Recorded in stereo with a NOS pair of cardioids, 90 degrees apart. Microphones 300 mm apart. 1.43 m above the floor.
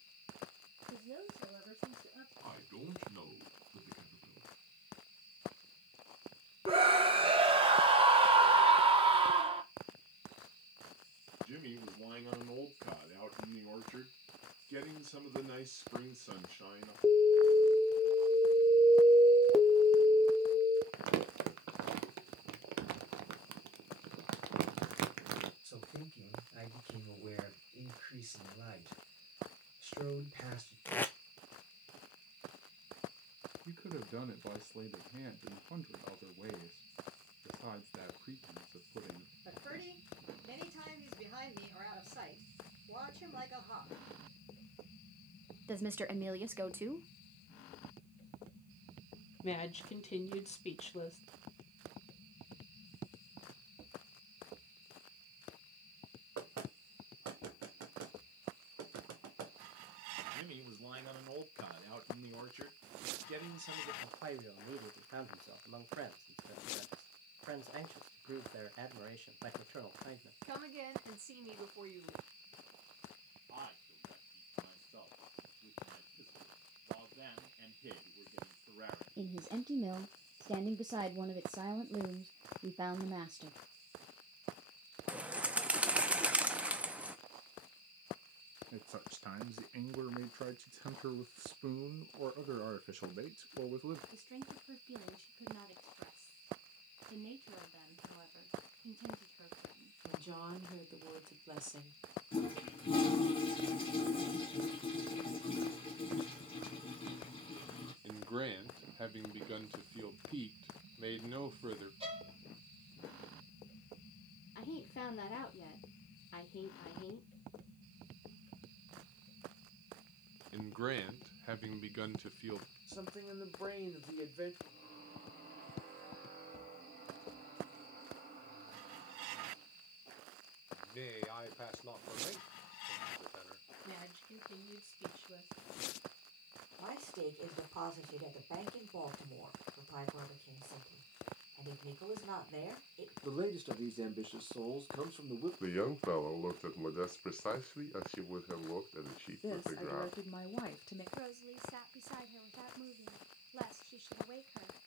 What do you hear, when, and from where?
0.9 s a woman speaking: 60° right, 0.9 m; by 2.3 s 65° right, 1.9 m
2.4 s a man speaking: 70° right, 2.5 m
6.7 s a scream: 20° right, 1.2 m
11.4 s a man speaking: 65° right, 1.8 m
17.0 s an alarm: straight ahead, 0.8 m
20.9 s crumpling: 65° right, 0.6 m
25.6 s a man speaking: 65° right, 2.5 m
30.9 s tape being pulled: 5° left, 0.6 m
33.6 s a man speaking: 35° right, 1.1 m
39.5 s a woman speaking: 40° right, 1.8 m
45.7 s a woman speaking: 5° right, 0.7 m
49.4 s a woman speaking: 20° left, 1.1 m
56.4 s knocking: 60° right, 1.1 m
60.3 s a man speaking: 55° right, 1.3 m
64.0 s a man speaking: 55° right, 1.1 m
70.4 s a woman speaking: 65° right, 1.1 m
73.5 s a man speaking: 30° right, 1.4 m
79.2 s a woman speaking: 15° right, 0.6 m
85.1 s a bird: 5° right, 0.5 m
88.7 s a man speaking: 55° right, 0.6 m
94.1 s a woman speaking: 55° right, 1.7 m
100.0 s a woman speaking: 15° right, 1.7 m
102.3 s a toilet flushing: 20° left, 1.3 m
108.0 s a man speaking: 15° right, 1.0 m
112.0 s a violin: 20° right, 2 m
114.5 s a woman speaking: 35° left, 0.8 m
120.5 s a man speaking: 65° right, 0.6 m
122.9 s a woman speaking: 15° right, 1.6 m
124.6 s a squeak: 30° right, 1.4 m
130.7 s a man speaking: 5° left, 1.1 m
133.8 s a woman speaking: 65° right, 2.5 m
136.8 s a woman speaking: 70° right, 2.5 m
143.2 s a man speaking: 15° right, 1.4 m
145.6 s a man speaking: 5° left, 1.2 m
149.4 s a woman speaking: 15° left, 0.7 m
151.2 s a woman speaking: 65° right, 1.0 m